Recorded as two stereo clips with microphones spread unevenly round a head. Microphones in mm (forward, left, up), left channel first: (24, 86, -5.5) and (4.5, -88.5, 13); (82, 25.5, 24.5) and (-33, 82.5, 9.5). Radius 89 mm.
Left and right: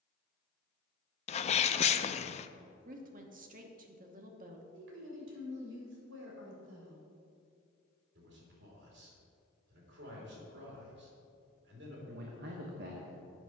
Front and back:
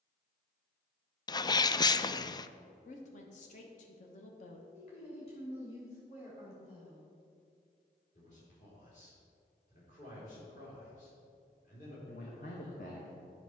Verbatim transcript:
Ruth went straight to the little boat. "Dear eternal youth, where art thou?" There was a pause, then a cry of surprise, and then a "Where am I, Little Red?"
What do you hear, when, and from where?
1.3 s a sneeze: 35° left, 0.5 m
2.9 s a woman speaking: 55° right, 1.1 m
4.7 s a woman speaking: 85° right, 3 m
8.2 s a man speaking: 75° right, 3 m
12.1 s a man speaking: 65° right, 1.1 m